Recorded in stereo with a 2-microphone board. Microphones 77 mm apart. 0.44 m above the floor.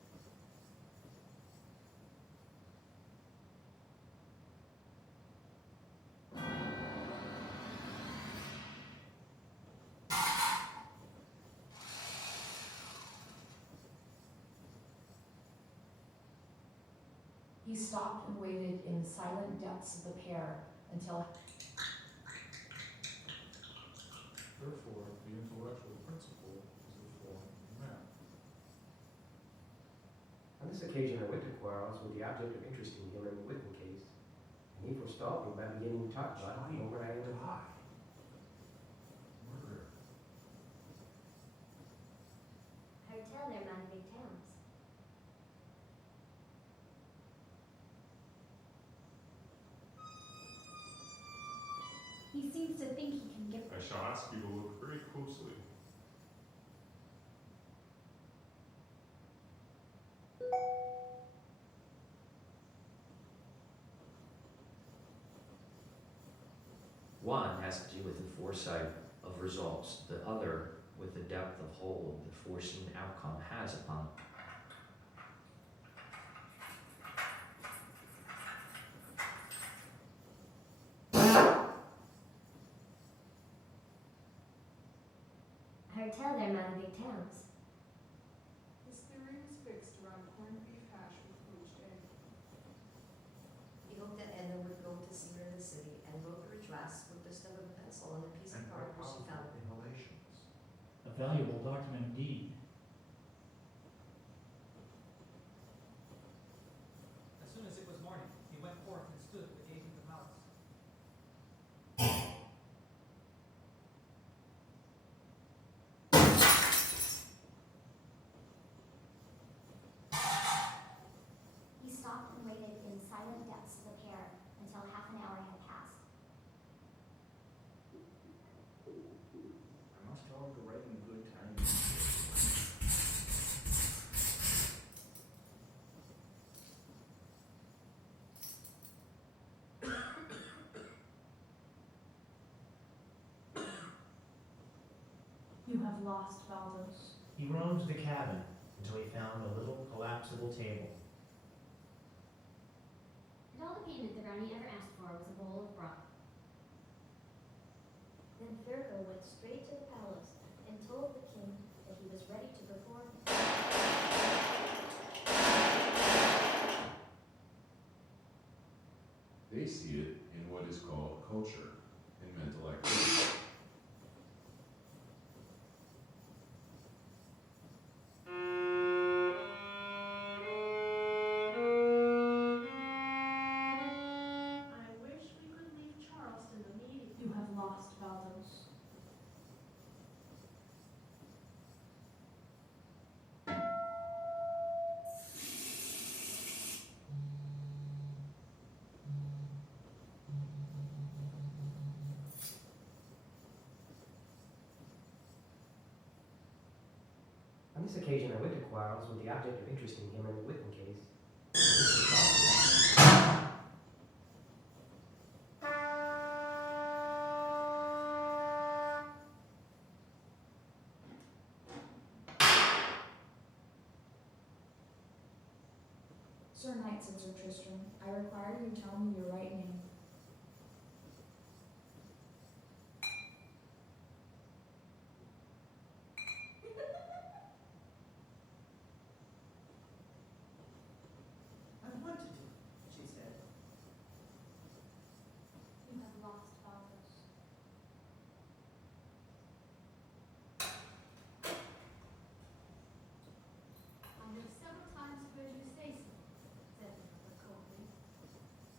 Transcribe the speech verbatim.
He stopped and waited in the silent depths of the pear until... Therefore, the intellectual principle is the form of man. On this occasion I went to Quarles with the object of interesting him in the Witten case, and he forestalled me by beginning to talk about it the moment I entered. Murder. Hard tell, they're not big towns. He seems to think he can get... I shall ask you to look very closely. One has to do with the foresight of results, the other with the depth of hold the foreseen outcome has upon it. Hard tell, they're not big towns. This theory was fixed around corned beef hash with poached egg. He hoped that Edna would go to see her in the city and wrote her address with the stub of a pencil on a piece of card where she found it. Inhalations. A valuable document indeed. As soon as it was morning, he went forth and stood at the gate of the house. Silent depths of the pear until half an hour had passed. I must all go right in good time. You have lost Valdos. He roamed the cabin until he found a little collapsible table. All the payment the brownie ever asked for was a bowl of broth. Then Thurgo went straight to the palace and told the king that he was ready to perform. They see it in what is called culture and mental activity. On this occasion, I went to Quarles with the object of interesting him in the Witten case. Sir Knight, said Sir Tristram, I require you tell me your right name.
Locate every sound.
6.3 s a chime: 70° left (ahead or behind), 0.8 m
10.1 s dishes clattering: 50° right (ahead or behind), 0.8 m
11.7 s sawing: 60° left (ahead or behind), 0.5 m
17.6 s a woman speaking: 20° right (ahead or behind), 1.6 m
21.3 s chewing: 45° right (ahead or behind), 0.6 m
24.6 s a man speaking: centre (ahead or behind), 0.8 m
30.6 s a man speaking: 50° right (ahead or behind), 1.5 m
36.4 s a man speaking: 5° right (ahead or behind), 1.4 m
43.0 s a woman speaking: 5° left (ahead or behind), 1.4 m
50.0 s a squeak: 5° right (ahead or behind), 0.7 m
52.3 s a woman speaking: 10° left (ahead or behind), 0.7 m
53.7 s a man speaking: 25° right (ahead or behind), 0.8 m
60.4 s a ringtone: 15° right (ahead or behind), 0.7 m
67.2 s a man speaking: 10° right (ahead or behind), 0.7 m
74.2 s keys jangling: 45° left (ahead or behind), 1.2 m
81.1 s a drill: 40° right (ahead or behind), 1.5 m
85.9 s a woman speaking: 20° right (ahead or behind), 1.8 m
88.8 s a woman speaking: 20° left (ahead or behind), 1.0 m
93.9 s a woman speaking: 10° left (ahead or behind), 0.9 m
98.5 s a man speaking: 10° left (ahead or behind), 1.4 m
101.0 s a man speaking: 55° right (ahead or behind), 1.7 m
107.4 s a man speaking: centre (ahead or behind), 1.3 m
112.0 s a clunk: 40° left (ahead or behind), 1.0 m
116.1 s breaking glass: 60° left (ahead or behind), 0.5 m
120.1 s dishes clattering: 75° right (ahead or behind), 1.5 m
121.8 s a woman speaking: 35° right (ahead or behind), 0.9 m
127.9 s boiling: 20° right (ahead or behind), 1.0 m
129.9 s a man speaking: 35° right (ahead or behind), 0.8 m
131.6 s writing: 20° left (ahead or behind), 1.1 m
134.9 s keys jangling: 15° right (ahead or behind), 0.5 m
139.8 s a cough: 20° left (ahead or behind), 0.7 m
145.7 s a woman speaking: 50° right (ahead or behind), 1.8 m
147.4 s a man speaking: 50° right (ahead or behind), 1.6 m
153.5 s a woman speaking: 15° right (ahead or behind), 2.0 m
158.4 s a woman speaking: 25° left (ahead or behind), 1.2 m
163.3 s a gunshot: 20° right (ahead or behind), 0.9 m
169.5 s a man speaking: 55° right (ahead or behind), 1.5 m
172.8 s a drill: 85° right, 1.1 m
178.3 s a violin: 5° right (ahead or behind), 0.8 m
184.7 s a woman speaking: 30° right (ahead or behind), 1.5 m
187.2 s a woman speaking: 45° left (ahead or behind), 1.6 m
193.5 s a guitar: 40° right (ahead or behind), 1.4 m
195.1 s a running tap: 25° left (ahead or behind), 0.6 m
196.9 s a phone buzzing: 85° right, 1.1 m
202.3 s keys jangling: 10° right (ahead or behind), 1.3 m
207.8 s a man speaking: 10° right (ahead or behind), 1.2 m
211.5 s a door slam: 25° left (ahead or behind), 0.6 m
215.6 s a trumpet: 35° left (ahead or behind), 0.6 m
221.0 s a drawer: 25° right (ahead or behind), 0.7 m
222.4 s a clap: 5° right (ahead or behind), 0.5 m
226.5 s a woman speaking: 10° right (ahead or behind), 1.1 m
233.0 s a clink: 25° left (ahead or behind), 0.5 m
236.6 s a giggle: 55° right (ahead or behind), 1.4 m
241.8 s a man speaking: 20° left (ahead or behind), 1.4 m
245.8 s a woman speaking: 45° right (ahead or behind), 1.8 m
250.6 s a door slam: 30° right (ahead or behind), 1.0 m
254.2 s a woman speaking: 10° right (ahead or behind), 1.8 m